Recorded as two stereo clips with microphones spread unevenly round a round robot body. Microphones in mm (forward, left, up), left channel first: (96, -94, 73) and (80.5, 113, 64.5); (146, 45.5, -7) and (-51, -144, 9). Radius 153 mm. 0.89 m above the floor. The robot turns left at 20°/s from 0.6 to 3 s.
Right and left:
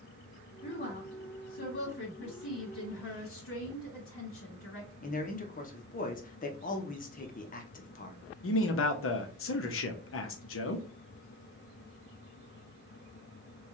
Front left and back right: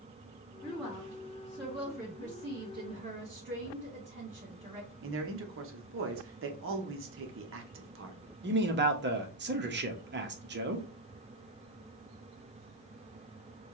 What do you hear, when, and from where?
0.6 s a woman speaking: 40° right, 1.5 m; by 4.9 s 90° right, 1.5 m
5.0 s a man speaking: 120° right, 0.8 m
8.4 s a man speaking: 85° right, 0.9 m